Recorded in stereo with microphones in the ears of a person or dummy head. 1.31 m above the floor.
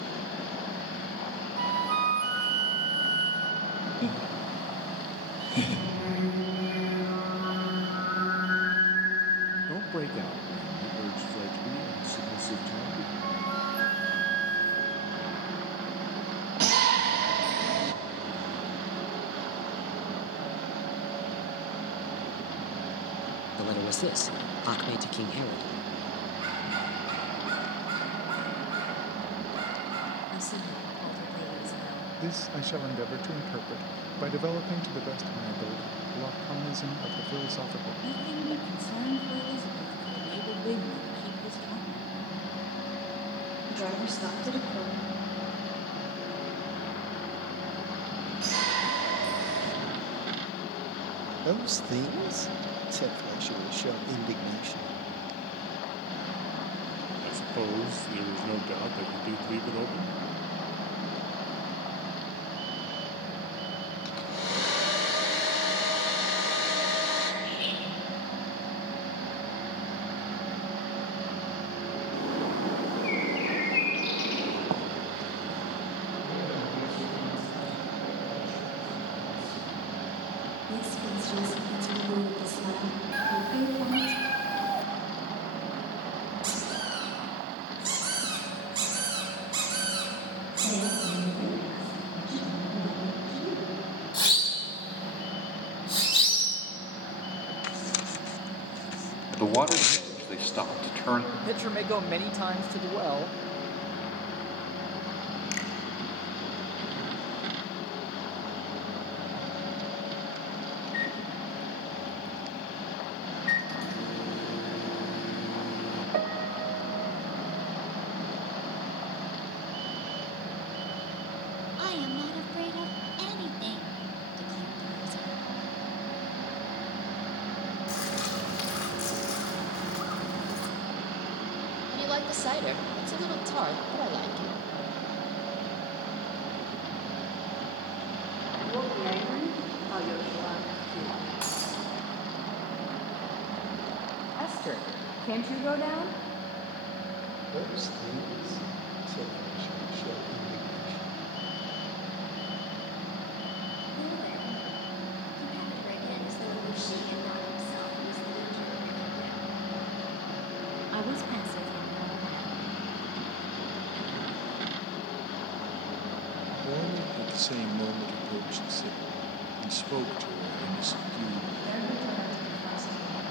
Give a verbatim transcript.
Don't break out, Randy, urged Fledgeby in a submissive tone. The letter was this, Acme to King Herod. Listen, altered Lady Isabel. This I shall endeavor to interpret by developing to the best of my ability the laconism of the philosophical. Nothing but concern for Elizabeth could enable Bingley to keep his calm. The driver stopped at a corner. Those things? Said Fletcher with show indignation. I suppose there is no doubt that you do leave it open? The water's edge, they stopped to turn. The pitcher may go many times to the well. I am not afraid of anything, declared the wizard. You like the cider? It's a little tart, but I like it. Esther, can't you go down? Those things, said Fletcher with show indignation. Ruin. He patted her again as though it was she and not himself who was the danger of bringing down. I was passive. Warner at the same moment approached Sybil and spoke to her in a subdued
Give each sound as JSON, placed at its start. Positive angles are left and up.
{"t": 1.6, "sound": "a flute", "side_deg": -55, "distance_m": 3.0}
{"t": 4.0, "sound": "laughter", "side_deg": 30, "distance_m": 2.0}
{"t": 5.7, "sound": "singing", "side_deg": 60, "distance_m": 9.5}
{"t": 9.7, "sound": "a man speaking", "side_deg": 10, "distance_m": 0.9}
{"t": 13.2, "sound": "a flute", "side_deg": -50, "distance_m": 8.0}
{"t": 16.6, "sound": "a shout", "side_deg": -55, "distance_m": 1.2}
{"t": 23.6, "sound": "a man speaking", "side_deg": 70, "distance_m": 0.7}
{"t": 26.4, "sound": "a dog barking", "side_deg": -25, "distance_m": 6.0}
{"t": 30.3, "sound": "a woman speaking", "side_deg": 60, "distance_m": 1.6}
{"t": 32.2, "sound": "a man speaking", "side_deg": -15, "distance_m": 0.7}
{"t": 38.0, "sound": "a woman speaking", "side_deg": 25, "distance_m": 1.8}
{"t": 43.7, "sound": "a woman speaking", "side_deg": 0, "distance_m": 2.5}
{"t": 48.4, "sound": "a shout", "side_deg": -80, "distance_m": 5.0}
{"t": 51.5, "sound": "a man speaking", "side_deg": -80, "distance_m": 0.7}
{"t": 57.2, "sound": "a man speaking", "side_deg": -40, "distance_m": 1.0}
{"t": 64.0, "sound": "a hair dryer", "side_deg": 70, "distance_m": 5.0}
{"t": 67.4, "sound": "laughter", "side_deg": 55, "distance_m": 8.0}
{"t": 72.1, "sound": "a bird", "side_deg": 65, "distance_m": 9.0}
{"t": 74.7, "sound": "footsteps", "side_deg": -70, "distance_m": 3.5}
{"t": 76.2, "sound": "a man speaking", "side_deg": 55, "distance_m": 7.5}
{"t": 80.7, "sound": "a woman speaking", "side_deg": -30, "distance_m": 2.5}
{"t": 83.1, "sound": "a cat meowing", "side_deg": -15, "distance_m": 6.5}
{"t": 86.4, "sound": "a squeak", "side_deg": -25, "distance_m": 7.5}
{"t": 90.6, "sound": "a woman speaking", "side_deg": 30, "distance_m": 8.5}
{"t": 94.1, "sound": "a siren", "side_deg": 25, "distance_m": 9.5}
{"t": 97.6, "sound": "tearing paper", "side_deg": 60, "distance_m": 0.6}
{"t": 99.3, "sound": "a man speaking", "side_deg": 10, "distance_m": 2.0}
{"t": 101.3, "sound": "a man speaking", "side_deg": -15, "distance_m": 0.6}
{"t": 105.5, "sound": "a finger snap", "side_deg": 90, "distance_m": 3.0}
{"t": 110.9, "sound": "a microwave", "side_deg": 60, "distance_m": 1.7}
{"t": 116.1, "sound": "a piano", "side_deg": -50, "distance_m": 0.6}
{"t": 121.8, "sound": "a woman speaking", "side_deg": -30, "distance_m": 1.1}
{"t": 127.9, "sound": "a bird", "side_deg": 75, "distance_m": 2.5}
{"t": 131.9, "sound": "a woman speaking", "side_deg": -30, "distance_m": 1.2}
{"t": 138.6, "sound": "a woman speaking", "side_deg": -5, "distance_m": 3.0}
{"t": 141.4, "sound": "breaking glass", "side_deg": 10, "distance_m": 4.5}
{"t": 144.4, "sound": "a woman speaking", "side_deg": 15, "distance_m": 1.6}
{"t": 147.5, "sound": "a man speaking", "side_deg": -25, "distance_m": 4.5}
{"t": 153.9, "sound": "a woman speaking", "side_deg": 65, "distance_m": 3.0}
{"t": 160.9, "sound": "a woman speaking", "side_deg": -35, "distance_m": 1.4}
{"t": 166.6, "sound": "a man speaking", "side_deg": -40, "distance_m": 1.2}
{"t": 171.6, "sound": "a woman speaking", "side_deg": -35, "distance_m": 7.0}